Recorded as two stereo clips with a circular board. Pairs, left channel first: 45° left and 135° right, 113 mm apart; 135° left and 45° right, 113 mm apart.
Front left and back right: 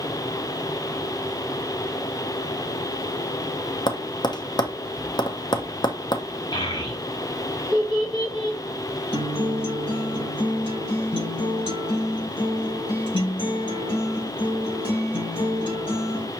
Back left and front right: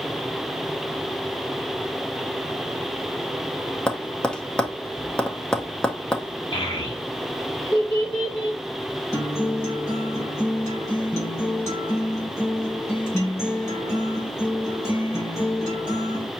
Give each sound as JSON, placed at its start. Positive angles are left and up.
{"t": 3.9, "sound": "tapping", "azimuth_deg": 60, "distance_m": 0.7}
{"t": 6.5, "sound": "a child speaking", "azimuth_deg": 90, "distance_m": 1.7}
{"t": 9.1, "sound": "a guitar", "azimuth_deg": 70, "distance_m": 3.5}